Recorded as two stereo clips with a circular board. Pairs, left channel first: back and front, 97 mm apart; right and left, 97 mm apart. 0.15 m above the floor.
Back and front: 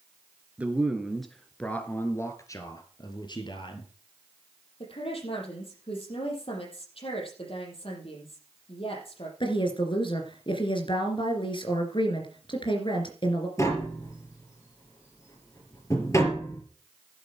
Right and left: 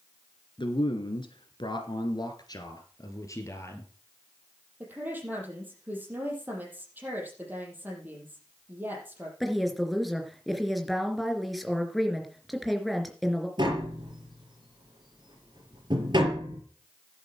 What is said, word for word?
The wound brought on Lockjaw, of which he died. The Kurdish mountains, whose snowy summits cherish the dying sunbeams, yet struck. But he is the loser if he is bound by lease or agreement to pay rent in the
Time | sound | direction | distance
0.6 | a man speaking | 75° right | 2.5 m
4.8 | a woman speaking | 160° left | 6 m
9.4 | a woman speaking | straight behind | 2.5 m
13.6 | tapping | 125° left | 3.5 m